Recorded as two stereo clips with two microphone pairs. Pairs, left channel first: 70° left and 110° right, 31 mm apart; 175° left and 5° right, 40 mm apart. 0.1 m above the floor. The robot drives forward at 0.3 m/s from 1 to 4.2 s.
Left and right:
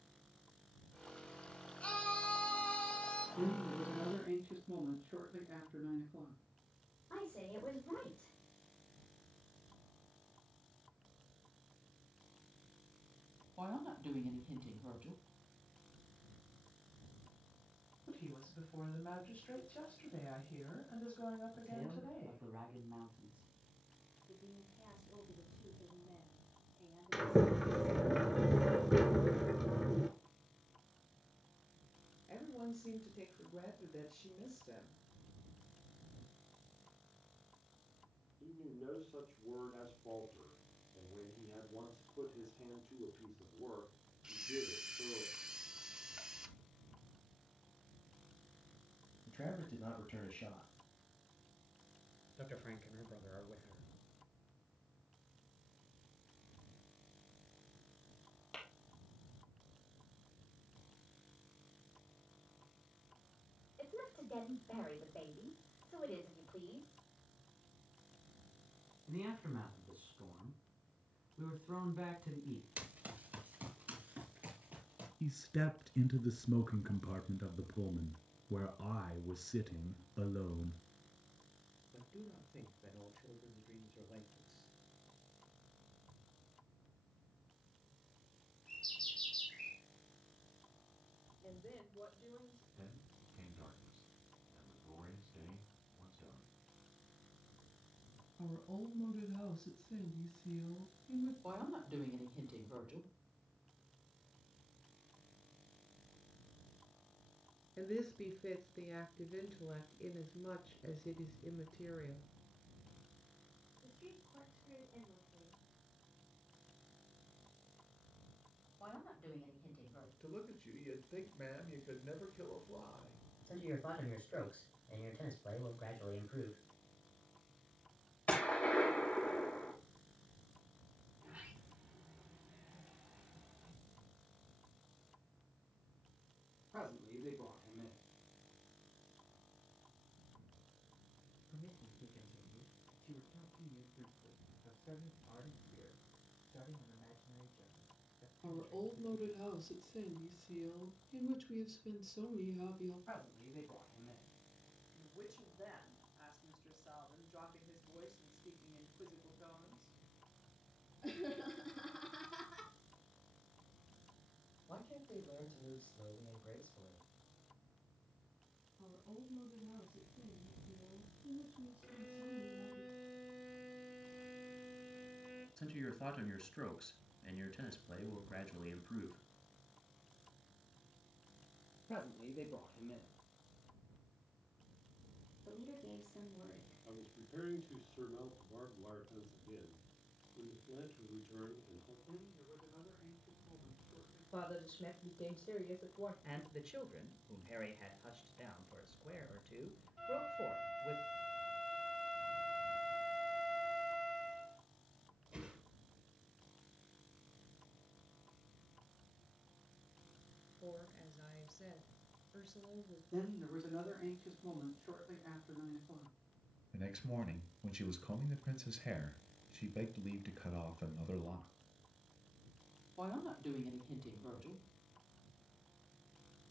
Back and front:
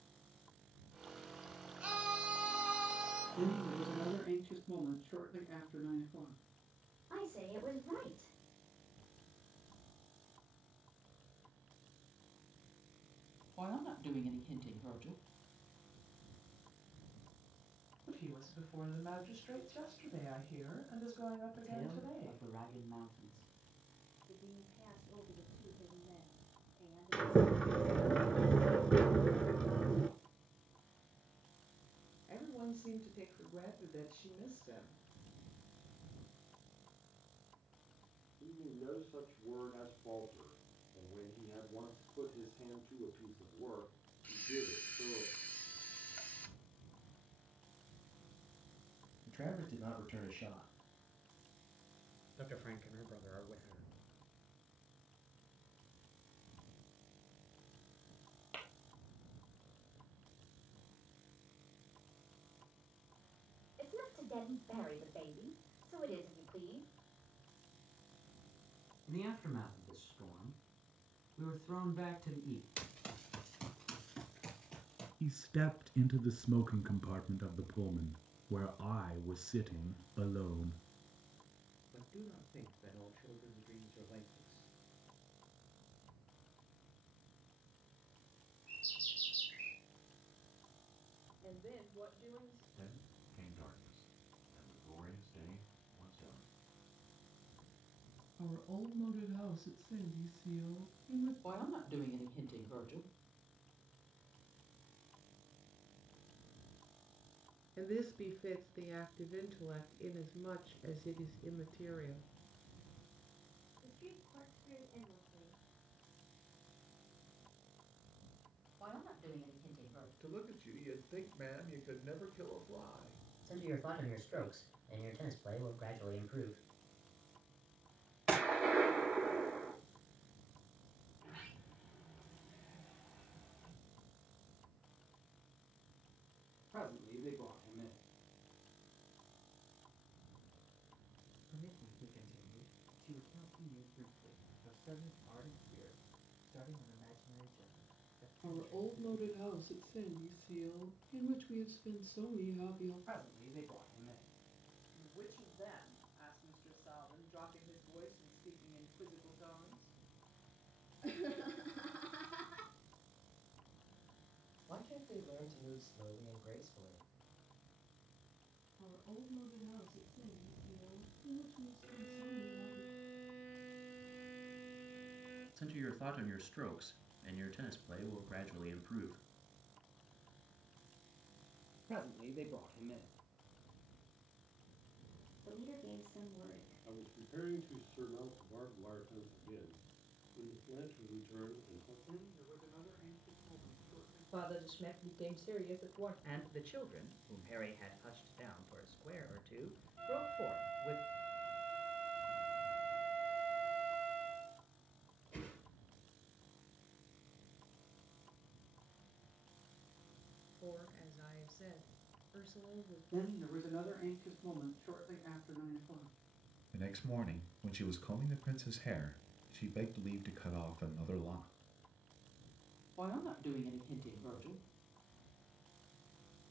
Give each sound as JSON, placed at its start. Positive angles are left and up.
{"t": 1.8, "sound": "a scream", "azimuth_deg": 55, "distance_m": 3.0}
{"t": 3.4, "sound": "a man speaking", "azimuth_deg": -110, "distance_m": 3.5}
{"t": 7.1, "sound": "a woman speaking", "azimuth_deg": 95, "distance_m": 5.0}
{"t": 13.6, "sound": "a woman speaking", "azimuth_deg": -130, "distance_m": 3.0}
{"t": 18.1, "sound": "a woman speaking", "azimuth_deg": 80, "distance_m": 5.5}
{"t": 21.5, "sound": "a man speaking", "azimuth_deg": -130, "distance_m": 5.5}
{"t": 24.3, "sound": "a woman speaking", "azimuth_deg": 180, "distance_m": 4.0}
{"t": 27.1, "sound": "a sliding door", "azimuth_deg": -175, "distance_m": 1.0}
{"t": 32.3, "sound": "a woman speaking", "azimuth_deg": 140, "distance_m": 2.0}
{"t": 38.4, "sound": "a man speaking", "azimuth_deg": 180, "distance_m": 3.0}
{"t": 44.2, "sound": "a camera shutter", "azimuth_deg": -165, "distance_m": 0.7}
{"t": 49.3, "sound": "a man speaking", "azimuth_deg": 80, "distance_m": 2.5}
{"t": 52.4, "sound": "a man speaking", "azimuth_deg": 140, "distance_m": 1.5}
{"t": 58.5, "sound": "tapping", "azimuth_deg": 130, "distance_m": 2.5}
{"t": 63.8, "sound": "a woman speaking", "azimuth_deg": 100, "distance_m": 7.0}
{"t": 69.1, "sound": "a man speaking", "azimuth_deg": -125, "distance_m": 5.5}
{"t": 72.8, "sound": "running footsteps", "azimuth_deg": -130, "distance_m": 1.1}
{"t": 75.2, "sound": "a man speaking", "azimuth_deg": -25, "distance_m": 1.1}
{"t": 81.9, "sound": "a man speaking", "azimuth_deg": 170, "distance_m": 2.0}
{"t": 88.7, "sound": "a bird", "azimuth_deg": 130, "distance_m": 3.0}
{"t": 91.4, "sound": "a woman speaking", "azimuth_deg": 105, "distance_m": 6.0}
{"t": 92.8, "sound": "a man speaking", "azimuth_deg": -140, "distance_m": 5.5}
{"t": 98.4, "sound": "a woman speaking", "azimuth_deg": 70, "distance_m": 1.4}
{"t": 101.4, "sound": "a woman speaking", "azimuth_deg": -155, "distance_m": 3.5}
{"t": 107.8, "sound": "a woman speaking", "azimuth_deg": 120, "distance_m": 1.1}
{"t": 113.8, "sound": "a woman speaking", "azimuth_deg": -150, "distance_m": 4.5}
{"t": 118.8, "sound": "a woman speaking", "azimuth_deg": 85, "distance_m": 5.0}
{"t": 120.2, "sound": "a man speaking", "azimuth_deg": 110, "distance_m": 2.0}
{"t": 123.5, "sound": "a man speaking", "azimuth_deg": 95, "distance_m": 5.5}
{"t": 128.3, "sound": "a gunshot", "azimuth_deg": 90, "distance_m": 6.0}
{"t": 131.2, "sound": "a sliding door", "azimuth_deg": -130, "distance_m": 6.5}
{"t": 136.7, "sound": "a man speaking", "azimuth_deg": -175, "distance_m": 3.5}
{"t": 141.5, "sound": "a man speaking", "azimuth_deg": 65, "distance_m": 5.5}
{"t": 148.4, "sound": "a woman speaking", "azimuth_deg": 165, "distance_m": 2.0}
{"t": 153.1, "sound": "a man speaking", "azimuth_deg": 85, "distance_m": 5.5}
{"t": 154.9, "sound": "a woman speaking", "azimuth_deg": -175, "distance_m": 4.0}
{"t": 161.0, "sound": "laughter", "azimuth_deg": 145, "distance_m": 1.5}
{"t": 164.7, "sound": "a man speaking", "azimuth_deg": 85, "distance_m": 5.0}
{"t": 168.8, "sound": "a woman speaking", "azimuth_deg": -125, "distance_m": 3.5}
{"t": 171.8, "sound": "a violin", "azimuth_deg": 165, "distance_m": 1.7}
{"t": 175.6, "sound": "a man speaking", "azimuth_deg": 75, "distance_m": 1.8}
{"t": 181.9, "sound": "a man speaking", "azimuth_deg": 60, "distance_m": 3.0}
{"t": 185.4, "sound": "a woman speaking", "azimuth_deg": 145, "distance_m": 2.5}
{"t": 186.8, "sound": "a man speaking", "azimuth_deg": 160, "distance_m": 2.5}
{"t": 192.1, "sound": "a man speaking", "azimuth_deg": 105, "distance_m": 6.5}
{"t": 194.3, "sound": "a woman speaking", "azimuth_deg": 95, "distance_m": 3.0}
{"t": 196.2, "sound": "a man speaking", "azimuth_deg": -165, "distance_m": 1.8}
{"t": 200.0, "sound": "a flute", "azimuth_deg": 160, "distance_m": 2.0}
{"t": 205.3, "sound": "a whoosh", "azimuth_deg": -145, "distance_m": 2.0}
{"t": 210.6, "sound": "a woman speaking", "azimuth_deg": -170, "distance_m": 1.7}
{"t": 213.1, "sound": "a man speaking", "azimuth_deg": -170, "distance_m": 4.0}
{"t": 216.7, "sound": "a man speaking", "azimuth_deg": -140, "distance_m": 1.6}
{"t": 223.0, "sound": "a woman speaking", "azimuth_deg": 180, "distance_m": 3.5}